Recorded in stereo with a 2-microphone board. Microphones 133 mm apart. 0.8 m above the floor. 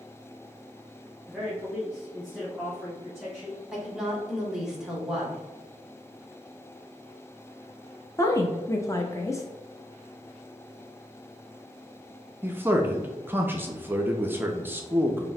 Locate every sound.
1.3 s a man speaking: 5° left (ahead or behind), 1.4 m
3.7 s a woman speaking: 5° right (ahead or behind), 1.1 m
8.2 s a woman speaking: 25° left (ahead or behind), 0.5 m
12.4 s a man speaking: 15° right (ahead or behind), 0.5 m